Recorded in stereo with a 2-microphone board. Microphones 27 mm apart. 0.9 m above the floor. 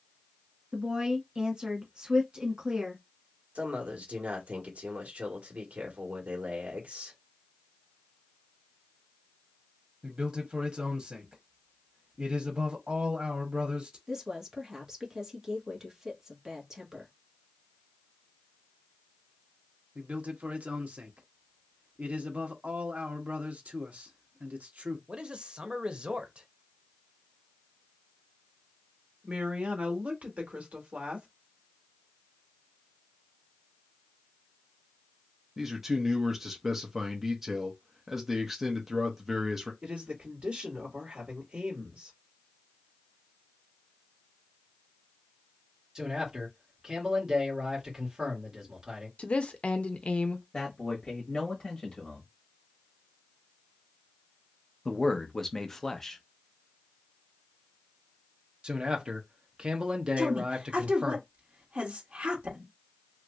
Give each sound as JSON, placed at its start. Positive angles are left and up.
{"t": 0.7, "sound": "a woman speaking", "side_deg": -35, "distance_m": 1.3}
{"t": 3.5, "sound": "a man speaking", "side_deg": -80, "distance_m": 1.6}
{"t": 10.0, "sound": "a man speaking", "side_deg": -50, "distance_m": 1.1}
{"t": 14.1, "sound": "a woman speaking", "side_deg": -25, "distance_m": 1.6}
{"t": 19.9, "sound": "a man speaking", "side_deg": -75, "distance_m": 1.0}
{"t": 25.1, "sound": "a man speaking", "side_deg": -40, "distance_m": 0.9}
{"t": 29.2, "sound": "a woman speaking", "side_deg": -70, "distance_m": 1.6}
{"t": 35.6, "sound": "a man speaking", "side_deg": -15, "distance_m": 1.0}
{"t": 39.8, "sound": "a man speaking", "side_deg": -50, "distance_m": 2.5}
{"t": 46.0, "sound": "a man speaking", "side_deg": -25, "distance_m": 2.0}
{"t": 49.2, "sound": "a woman speaking", "side_deg": 55, "distance_m": 0.7}
{"t": 50.5, "sound": "a man speaking", "side_deg": 25, "distance_m": 1.2}
{"t": 54.9, "sound": "a man speaking", "side_deg": 15, "distance_m": 0.8}
{"t": 58.6, "sound": "a man speaking", "side_deg": -40, "distance_m": 1.2}
{"t": 60.2, "sound": "a woman speaking", "side_deg": -75, "distance_m": 1.3}